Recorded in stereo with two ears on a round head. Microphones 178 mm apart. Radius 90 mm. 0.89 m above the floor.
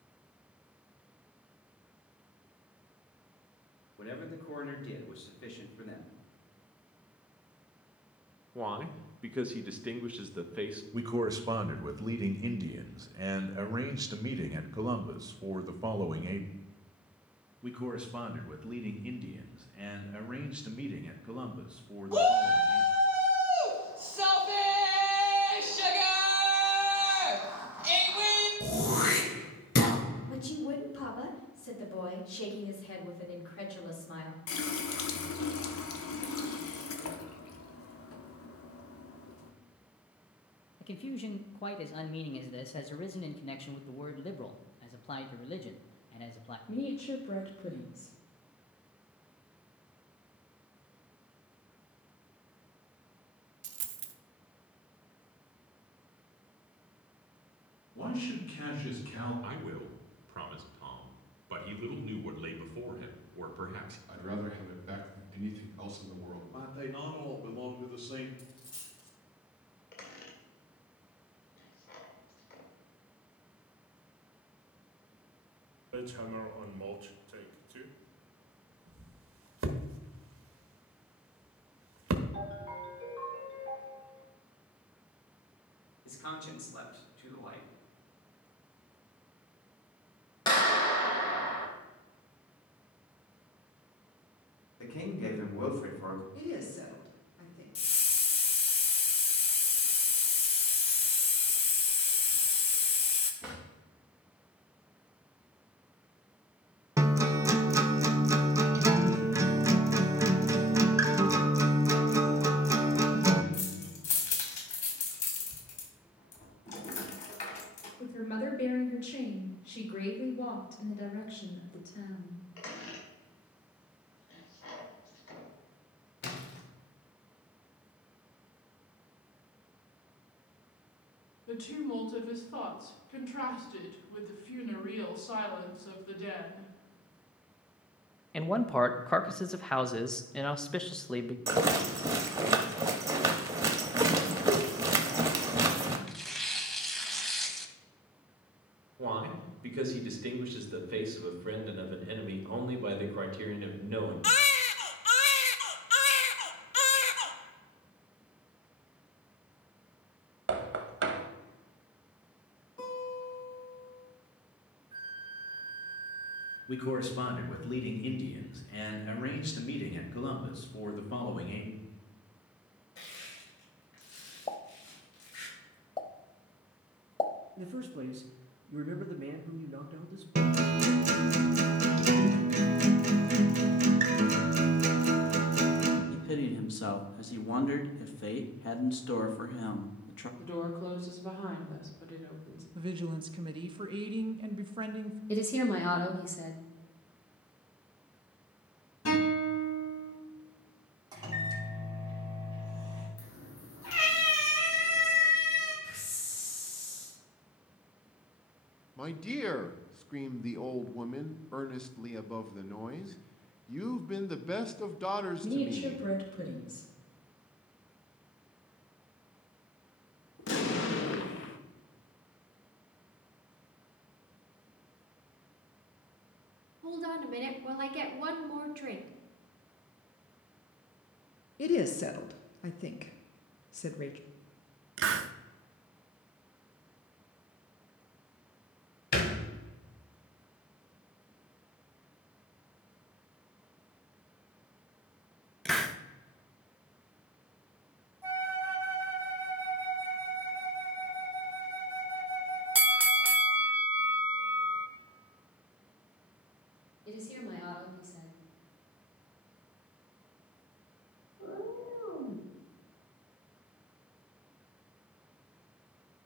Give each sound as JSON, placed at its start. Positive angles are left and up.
{"t": 4.0, "sound": "a man speaking", "side_deg": 60, "distance_m": 2.5}
{"t": 8.6, "sound": "a man speaking", "side_deg": -5, "distance_m": 0.8}
{"t": 10.9, "sound": "a man speaking", "side_deg": -15, "distance_m": 0.7}
{"t": 17.6, "sound": "a man speaking", "side_deg": -5, "distance_m": 1.0}
{"t": 22.1, "sound": "a shout", "side_deg": 0, "distance_m": 1.3}
{"t": 28.6, "sound": "throat clearing", "side_deg": 45, "distance_m": 3.0}
{"t": 30.3, "sound": "a woman speaking", "side_deg": 65, "distance_m": 3.0}
{"t": 34.5, "sound": "a running tap", "side_deg": 80, "distance_m": 1.2}
{"t": 40.8, "sound": "a man speaking", "side_deg": 30, "distance_m": 0.7}
{"t": 46.7, "sound": "a woman speaking", "side_deg": 30, "distance_m": 1.1}
{"t": 53.6, "sound": "a dropped coin", "side_deg": -60, "distance_m": 1.0}
{"t": 58.0, "sound": "a man speaking", "side_deg": 80, "distance_m": 4.5}
{"t": 59.4, "sound": "a man speaking", "side_deg": -55, "distance_m": 1.7}
{"t": 64.1, "sound": "a man speaking", "side_deg": -35, "distance_m": 3.0}
{"t": 66.5, "sound": "a man speaking", "side_deg": 30, "distance_m": 2.5}
{"t": 68.4, "sound": "a dropped coin", "side_deg": 25, "distance_m": 3.5}
{"t": 69.9, "sound": "a squeak", "side_deg": 45, "distance_m": 2.0}
{"t": 75.9, "sound": "hammering", "side_deg": -70, "distance_m": 1.1}
{"t": 82.3, "sound": "a ringtone", "side_deg": 65, "distance_m": 4.0}
{"t": 86.0, "sound": "a man speaking", "side_deg": 80, "distance_m": 4.5}
{"t": 90.5, "sound": "a clap", "side_deg": 20, "distance_m": 3.0}
{"t": 94.8, "sound": "a man speaking", "side_deg": 75, "distance_m": 3.5}
{"t": 96.3, "sound": "a woman speaking", "side_deg": 60, "distance_m": 3.0}
{"t": 97.8, "sound": "a hiss", "side_deg": 30, "distance_m": 0.9}
{"t": 103.4, "sound": "a drawer", "side_deg": -5, "distance_m": 3.0}
{"t": 107.0, "sound": "a guitar", "side_deg": -15, "distance_m": 0.7}
{"t": 113.5, "sound": "keys jangling", "side_deg": 35, "distance_m": 2.0}
{"t": 118.0, "sound": "a woman speaking", "side_deg": 40, "distance_m": 4.0}
{"t": 122.6, "sound": "a squeak", "side_deg": 65, "distance_m": 4.0}
{"t": 126.2, "sound": "a splash", "side_deg": 55, "distance_m": 1.8}
{"t": 131.5, "sound": "a woman speaking", "side_deg": 75, "distance_m": 2.5}
{"t": 138.3, "sound": "a man speaking", "side_deg": 5, "distance_m": 0.6}
{"t": 141.5, "sound": "a rattle", "side_deg": -15, "distance_m": 0.8}
{"t": 146.1, "sound": "tearing paper", "side_deg": 0, "distance_m": 1.0}
{"t": 149.0, "sound": "a man speaking", "side_deg": -45, "distance_m": 2.0}
{"t": 154.2, "sound": "a baby crying", "side_deg": 35, "distance_m": 0.6}
{"t": 160.5, "sound": "knocking", "side_deg": -60, "distance_m": 1.1}
{"t": 162.8, "sound": "a guitar", "side_deg": 25, "distance_m": 3.5}
{"t": 164.9, "sound": "a flute", "side_deg": -25, "distance_m": 1.0}
{"t": 166.7, "sound": "a man speaking", "side_deg": 60, "distance_m": 2.0}
{"t": 172.9, "sound": "crushing", "side_deg": 55, "distance_m": 4.5}
{"t": 174.5, "sound": "a pop", "side_deg": 25, "distance_m": 0.7}
{"t": 177.6, "sound": "a man speaking", "side_deg": -35, "distance_m": 0.8}
{"t": 180.3, "sound": "a guitar", "side_deg": -35, "distance_m": 1.1}
{"t": 186.1, "sound": "a man speaking", "side_deg": 60, "distance_m": 1.2}
{"t": 190.4, "sound": "a woman speaking", "side_deg": 15, "distance_m": 1.9}
{"t": 192.8, "sound": "a woman speaking", "side_deg": -25, "distance_m": 0.6}
{"t": 195.3, "sound": "a woman speaking", "side_deg": 10, "distance_m": 1.4}
{"t": 199.1, "sound": "a guitar", "side_deg": 80, "distance_m": 4.5}
{"t": 201.1, "sound": "a microwave", "side_deg": -20, "distance_m": 2.5}
{"t": 203.2, "sound": "a cat meowing", "side_deg": 80, "distance_m": 3.5}
{"t": 205.8, "sound": "a hiss", "side_deg": 80, "distance_m": 4.0}
{"t": 209.0, "sound": "a man speaking", "side_deg": 5, "distance_m": 0.5}
{"t": 215.4, "sound": "a woman speaking", "side_deg": 40, "distance_m": 3.5}
{"t": 220.4, "sound": "an explosion", "side_deg": 60, "distance_m": 0.9}
{"t": 226.8, "sound": "a woman speaking", "side_deg": -40, "distance_m": 0.9}
{"t": 231.6, "sound": "a woman speaking", "side_deg": 35, "distance_m": 0.6}
{"t": 235.0, "sound": "a hiss", "side_deg": -65, "distance_m": 0.6}
{"t": 239.1, "sound": "a thud", "side_deg": 50, "distance_m": 1.6}
{"t": 245.7, "sound": "a hiss", "side_deg": 0, "distance_m": 0.6}
{"t": 248.2, "sound": "a flute", "side_deg": -10, "distance_m": 1.5}
{"t": 252.8, "sound": "a bell", "side_deg": -10, "distance_m": 0.7}
{"t": 257.1, "sound": "a woman speaking", "side_deg": 25, "distance_m": 3.0}
{"t": 261.4, "sound": "a cat meowing", "side_deg": 75, "distance_m": 2.0}